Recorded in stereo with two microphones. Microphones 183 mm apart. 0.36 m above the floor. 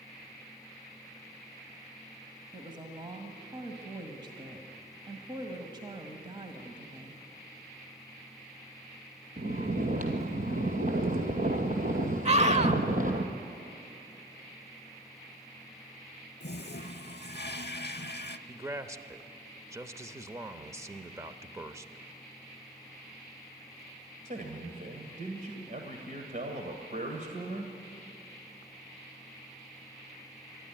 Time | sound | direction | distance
2.5 | a woman speaking | 25° right (ahead or behind) | 1.7 m
9.4 | snoring | 45° right (ahead or behind) | 2 m
12.2 | a scream | 40° right (ahead or behind) | 1.2 m
16.4 | a toilet flushing | 65° left (ahead or behind) | 0.7 m
18.5 | a man speaking | 15° right (ahead or behind) | 0.9 m
24.2 | a man speaking | 45° right (ahead or behind) | 1.8 m